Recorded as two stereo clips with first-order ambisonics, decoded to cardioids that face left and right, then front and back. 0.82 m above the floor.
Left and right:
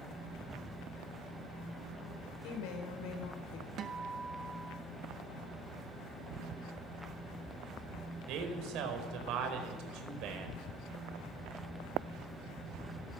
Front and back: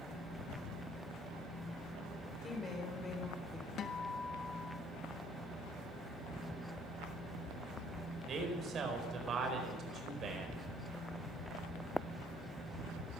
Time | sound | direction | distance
2.4 | a woman speaking | 75° left | 3.5 m
3.8 | a guitar | 45° right | 1.4 m
8.3 | a man speaking | 125° right | 4.5 m